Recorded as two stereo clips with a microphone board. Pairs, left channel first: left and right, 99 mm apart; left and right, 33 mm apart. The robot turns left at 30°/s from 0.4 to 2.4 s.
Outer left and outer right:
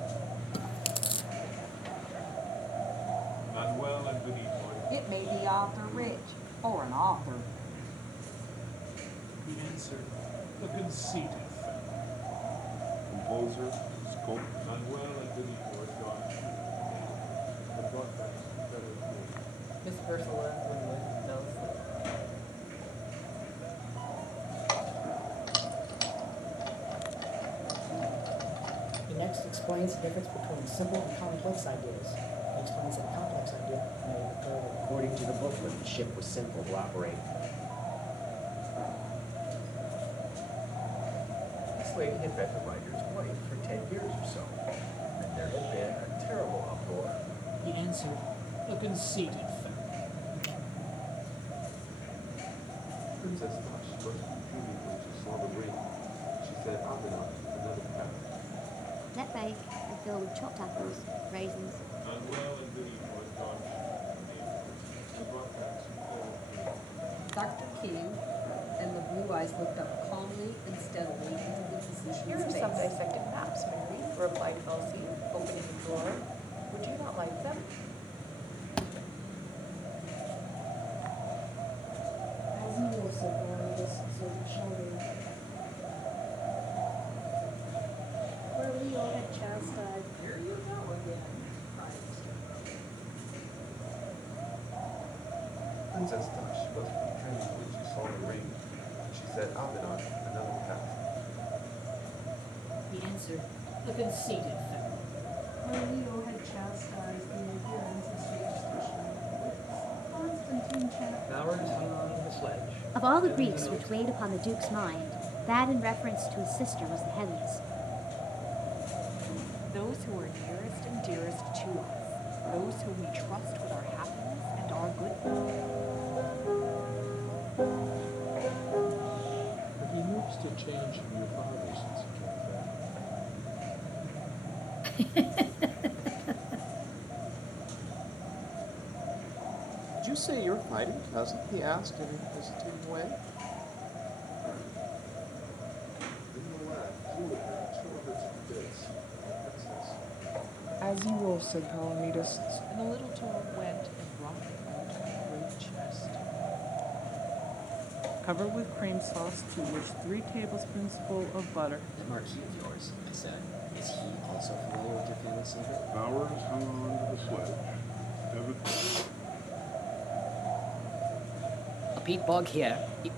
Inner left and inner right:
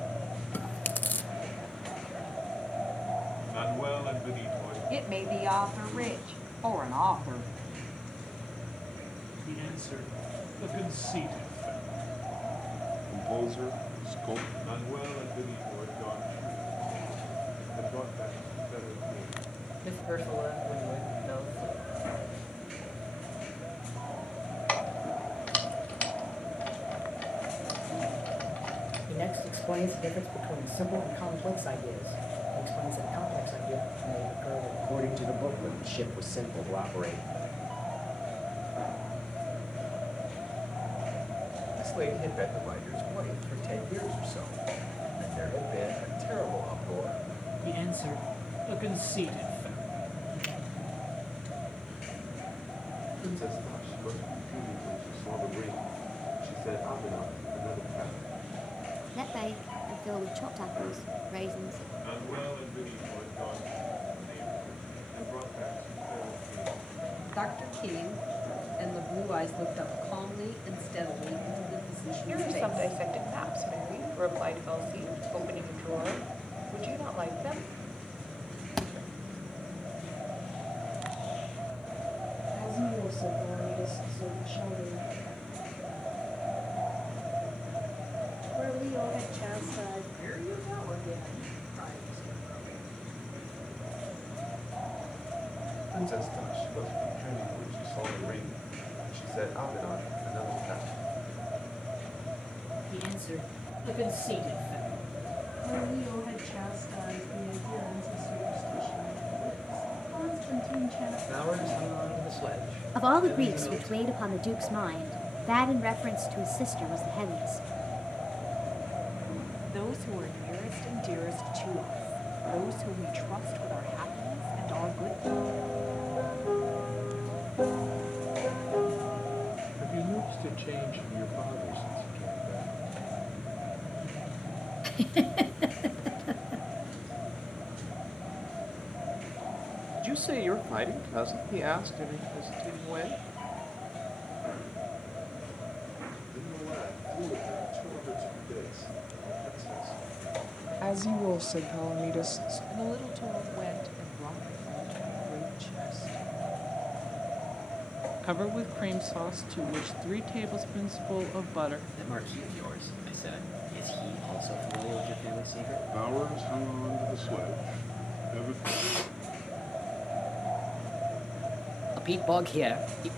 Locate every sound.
0.5 s chewing: 65° left (ahead or behind), 0.6 m; by 1.3 s 55° left (ahead or behind), 0.6 m
3.5 s a man speaking: 55° left (ahead or behind), 3.5 m
4.9 s a woman speaking: 35° right (ahead or behind), 1.1 m
9.4 s a man speaking: 30° left (ahead or behind), 3 m
13.1 s a man speaking: 20° right (ahead or behind), 1.0 m
14.6 s a man speaking: 55° left (ahead or behind), 1.6 m
19.8 s a man speaking: 55° left (ahead or behind), 3 m
24.7 s keys jangling: 45° left (ahead or behind), 1.8 m
29.1 s a man speaking: 70° left (ahead or behind), 2 m
34.8 s a man speaking: 15° left (ahead or behind), 3 m
41.8 s a man speaking: 15° left (ahead or behind), 3.5 m
47.6 s a man speaking: 55° left (ahead or behind), 2.5 m
50.4 s a finger snap: 30° left (ahead or behind), 1.9 m
53.2 s a man speaking: 50° left (ahead or behind), 5.5 m
59.1 s a woman speaking: 10° right (ahead or behind), 0.8 m
62.0 s a man speaking: 60° left (ahead or behind), 7 m
67.3 s a woman speaking: 30° left (ahead or behind), 3 m
72.3 s a woman speaking: 30° right (ahead or behind), 2.5 m
78.8 s a thud: 10° left (ahead or behind), 1.1 m
82.5 s a woman speaking: 25° left (ahead or behind), 5.5 m
88.6 s a woman speaking: 5° right (ahead or behind), 2 m
90.2 s a woman speaking: 80° left, 5.5 m
95.9 s a man speaking: 40° left (ahead or behind), 4 m
102.9 s a man speaking: 60° left (ahead or behind), 7.5 m
105.6 s a woman speaking: 30° left (ahead or behind), 6.5 m
111.3 s a man speaking: 15° left (ahead or behind), 2.5 m
113.0 s a woman speaking: 10° right (ahead or behind), 0.7 m
119.7 s a woman speaking: centre (ahead or behind), 1.3 m
125.2 s a piano: 50° left (ahead or behind), 7 m
129.8 s a man speaking: 60° left (ahead or behind), 1.3 m
134.8 s a giggle: 15° left (ahead or behind), 1.0 m
140.0 s a man speaking: 40° right (ahead or behind), 0.8 m
146.3 s a man speaking: 55° left (ahead or behind), 7 m
150.8 s a woman speaking: 15° left (ahead or behind), 0.8 m
152.7 s a woman speaking: 5° left (ahead or behind), 1.1 m
158.2 s a woman speaking: 25° right (ahead or behind), 0.6 m
162.0 s a man speaking: 50° left (ahead or behind), 1.9 m
165.9 s a man speaking: 20° right (ahead or behind), 1.1 m
168.6 s a drill: 80° left, 3.5 m
172.0 s a man speaking: centre (ahead or behind), 0.7 m